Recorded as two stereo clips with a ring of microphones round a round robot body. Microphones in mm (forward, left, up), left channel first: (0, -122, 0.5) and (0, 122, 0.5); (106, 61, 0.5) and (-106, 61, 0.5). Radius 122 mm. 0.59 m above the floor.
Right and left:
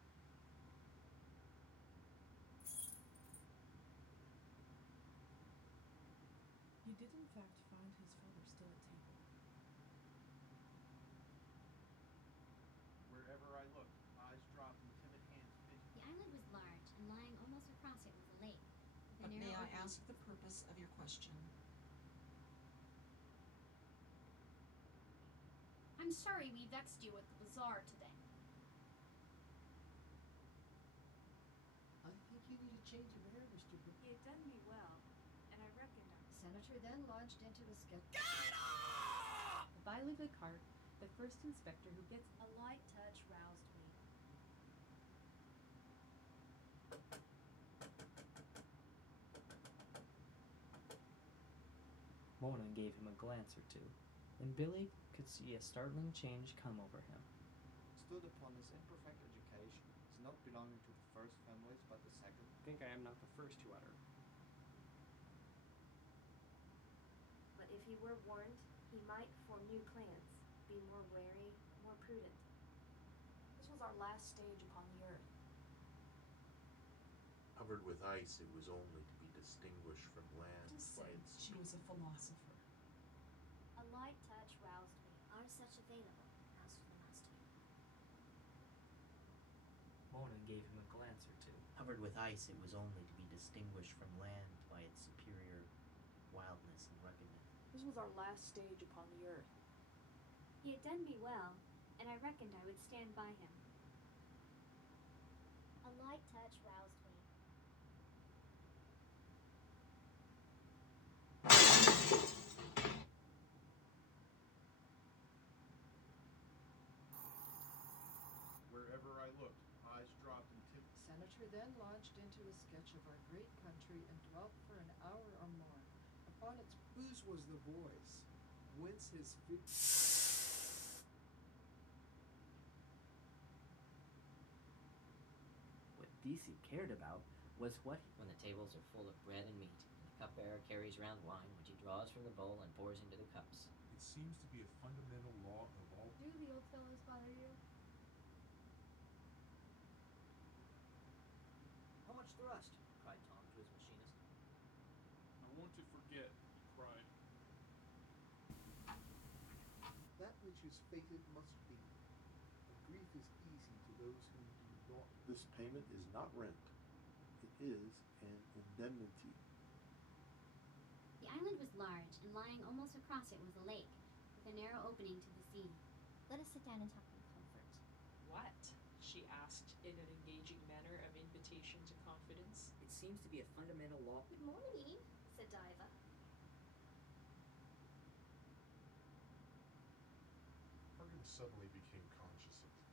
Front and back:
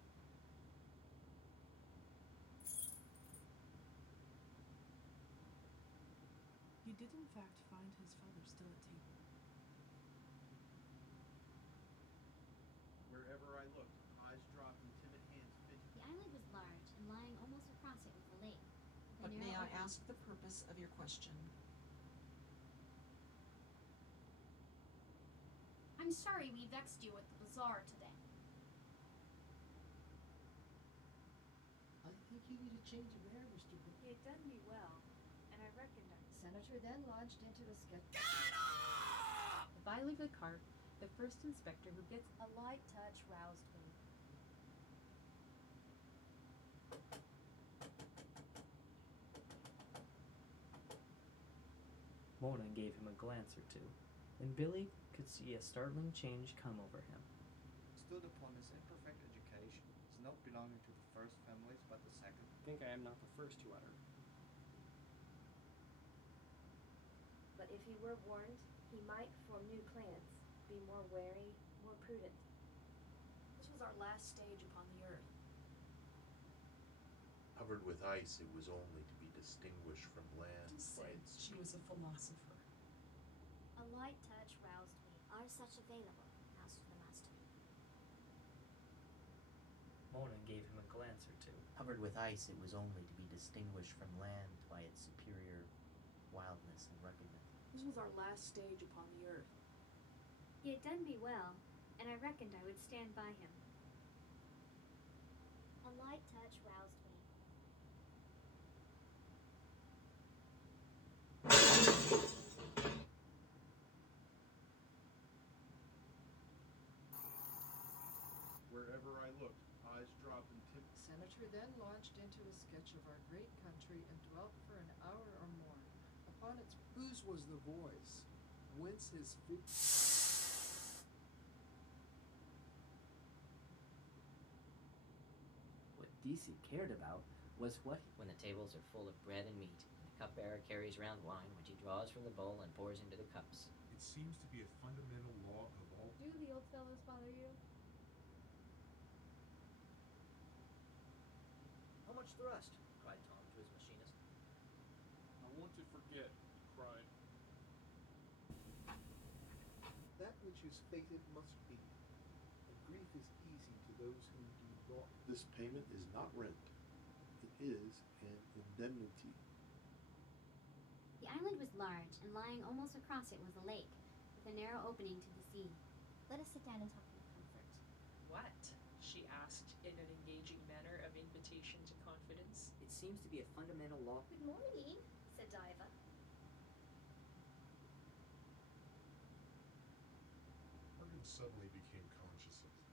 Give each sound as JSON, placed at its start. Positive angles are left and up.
{"t": 2.6, "sound": "keys jangling", "azimuth_deg": -30, "distance_m": 0.8}
{"t": 6.8, "sound": "a woman speaking", "azimuth_deg": 85, "distance_m": 1.1}
{"t": 13.1, "sound": "a man speaking", "azimuth_deg": -5, "distance_m": 1.6}
{"t": 15.9, "sound": "a woman speaking", "azimuth_deg": -70, "distance_m": 0.6}
{"t": 19.2, "sound": "a woman speaking", "azimuth_deg": -55, "distance_m": 1.4}
{"t": 26.0, "sound": "a woman speaking", "azimuth_deg": -40, "distance_m": 0.9}
{"t": 32.0, "sound": "a man speaking", "azimuth_deg": -100, "distance_m": 1.6}
{"t": 34.0, "sound": "a woman speaking", "azimuth_deg": -95, "distance_m": 1.2}
{"t": 36.3, "sound": "a woman speaking", "azimuth_deg": -120, "distance_m": 1.1}
{"t": 38.1, "sound": "a shout", "azimuth_deg": 180, "distance_m": 0.9}
{"t": 39.8, "sound": "a woman speaking", "azimuth_deg": 40, "distance_m": 0.5}
{"t": 42.4, "sound": "a woman speaking", "azimuth_deg": 110, "distance_m": 0.8}
{"t": 46.9, "sound": "knocking", "azimuth_deg": -50, "distance_m": 1.3}
{"t": 52.4, "sound": "a man speaking", "azimuth_deg": -55, "distance_m": 0.5}
{"t": 58.0, "sound": "a man speaking", "azimuth_deg": 155, "distance_m": 0.9}
{"t": 62.6, "sound": "a man speaking", "azimuth_deg": 170, "distance_m": 0.6}
{"t": 67.6, "sound": "a woman speaking", "azimuth_deg": -95, "distance_m": 1.3}
{"t": 73.6, "sound": "a woman speaking", "azimuth_deg": -20, "distance_m": 1.7}
{"t": 77.6, "sound": "a man speaking", "azimuth_deg": -15, "distance_m": 1.6}
{"t": 80.6, "sound": "a woman speaking", "azimuth_deg": -15, "distance_m": 1.7}
{"t": 83.8, "sound": "a woman speaking", "azimuth_deg": -5, "distance_m": 1.5}
{"t": 85.3, "sound": "a woman speaking", "azimuth_deg": 115, "distance_m": 0.7}
{"t": 90.1, "sound": "a man speaking", "azimuth_deg": -15, "distance_m": 1.7}
{"t": 91.8, "sound": "a man speaking", "azimuth_deg": 125, "distance_m": 0.9}
{"t": 97.7, "sound": "a woman speaking", "azimuth_deg": 175, "distance_m": 0.9}
{"t": 100.6, "sound": "a woman speaking", "azimuth_deg": 25, "distance_m": 1.3}
{"t": 105.8, "sound": "a woman speaking", "azimuth_deg": -35, "distance_m": 1.2}
{"t": 111.4, "sound": "breaking glass", "azimuth_deg": -80, "distance_m": 0.6}
{"t": 117.1, "sound": "a hiss", "azimuth_deg": 50, "distance_m": 0.6}
{"t": 118.7, "sound": "a man speaking", "azimuth_deg": -125, "distance_m": 1.1}
{"t": 120.9, "sound": "a woman speaking", "azimuth_deg": -5, "distance_m": 1.1}
{"t": 127.0, "sound": "a woman speaking", "azimuth_deg": 50, "distance_m": 0.6}
{"t": 129.7, "sound": "a whoosh", "azimuth_deg": -80, "distance_m": 0.9}
{"t": 136.0, "sound": "a man speaking", "azimuth_deg": 160, "distance_m": 0.7}
{"t": 138.2, "sound": "a man speaking", "azimuth_deg": 95, "distance_m": 0.9}
{"t": 143.9, "sound": "a man speaking", "azimuth_deg": 165, "distance_m": 1.1}
{"t": 146.2, "sound": "a woman speaking", "azimuth_deg": -30, "distance_m": 0.8}
{"t": 152.1, "sound": "a man speaking", "azimuth_deg": 15, "distance_m": 1.2}
{"t": 155.4, "sound": "a man speaking", "azimuth_deg": -120, "distance_m": 0.8}
{"t": 158.5, "sound": "ticking", "azimuth_deg": -80, "distance_m": 0.7}
{"t": 160.2, "sound": "a man speaking", "azimuth_deg": -20, "distance_m": 1.4}
{"t": 165.2, "sound": "a man speaking", "azimuth_deg": 165, "distance_m": 0.7}
{"t": 171.2, "sound": "a woman speaking", "azimuth_deg": 60, "distance_m": 1.0}
{"t": 176.3, "sound": "a woman speaking", "azimuth_deg": -130, "distance_m": 0.6}
{"t": 178.2, "sound": "a woman speaking", "azimuth_deg": -25, "distance_m": 1.5}
{"t": 182.8, "sound": "a man speaking", "azimuth_deg": 65, "distance_m": 1.4}
{"t": 184.3, "sound": "a woman speaking", "azimuth_deg": -25, "distance_m": 1.6}
{"t": 191.0, "sound": "a man speaking", "azimuth_deg": 175, "distance_m": 1.1}